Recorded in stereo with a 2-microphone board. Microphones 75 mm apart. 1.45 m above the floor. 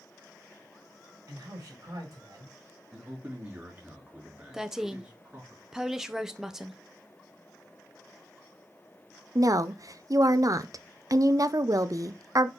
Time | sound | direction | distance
1.3 | a man speaking | 45° right (ahead or behind) | 4 m
2.9 | a man speaking | 20° right (ahead or behind) | 3.5 m
4.5 | a woman speaking | 5° right (ahead or behind) | 0.9 m
9.3 | a woman speaking | 50° right (ahead or behind) | 0.6 m